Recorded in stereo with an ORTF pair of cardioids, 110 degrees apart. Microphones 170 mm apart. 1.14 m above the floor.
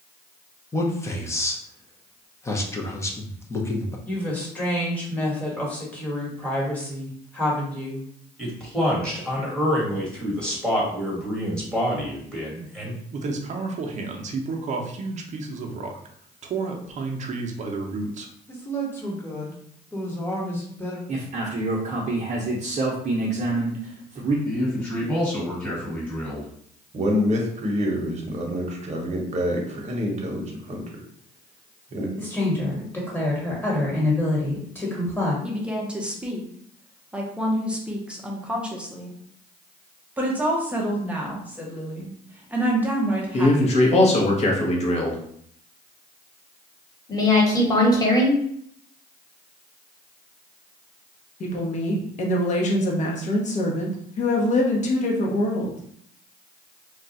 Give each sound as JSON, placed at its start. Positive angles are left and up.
{"t": 0.7, "sound": "a man speaking", "azimuth_deg": 15, "distance_m": 0.7}
{"t": 4.1, "sound": "a woman speaking", "azimuth_deg": 10, "distance_m": 1.3}
{"t": 8.4, "sound": "a man speaking", "azimuth_deg": 5, "distance_m": 1.3}
{"t": 13.1, "sound": "a man speaking", "azimuth_deg": -45, "distance_m": 0.6}
{"t": 18.5, "sound": "a woman speaking", "azimuth_deg": 10, "distance_m": 1.2}
{"t": 21.1, "sound": "a man speaking", "azimuth_deg": -40, "distance_m": 0.7}
{"t": 24.4, "sound": "a man speaking", "azimuth_deg": 5, "distance_m": 1.6}
{"t": 26.9, "sound": "a man speaking", "azimuth_deg": -40, "distance_m": 0.9}
{"t": 32.2, "sound": "a woman speaking", "azimuth_deg": 15, "distance_m": 1.4}
{"t": 35.4, "sound": "a woman speaking", "azimuth_deg": -5, "distance_m": 0.8}
{"t": 40.2, "sound": "a woman speaking", "azimuth_deg": -10, "distance_m": 1.0}
{"t": 43.3, "sound": "a man speaking", "azimuth_deg": 40, "distance_m": 0.9}
{"t": 47.1, "sound": "a woman speaking", "azimuth_deg": 20, "distance_m": 1.3}
{"t": 51.4, "sound": "a woman speaking", "azimuth_deg": 45, "distance_m": 0.9}